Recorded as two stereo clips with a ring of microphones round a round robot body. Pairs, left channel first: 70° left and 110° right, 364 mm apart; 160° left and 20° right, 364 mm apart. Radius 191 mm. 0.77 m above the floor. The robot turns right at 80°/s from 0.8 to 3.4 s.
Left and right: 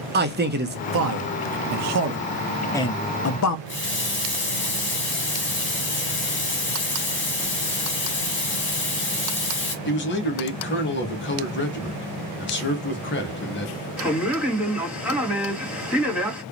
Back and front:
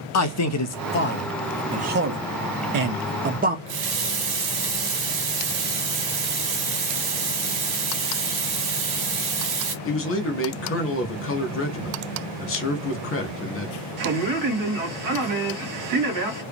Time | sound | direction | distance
0.1 | a man speaking | 170° right | 0.5 m
3.7 | a running tap | 5° left | 0.6 m
9.8 | a man speaking | 115° left | 1.0 m
14.0 | a man speaking | 30° right | 1.5 m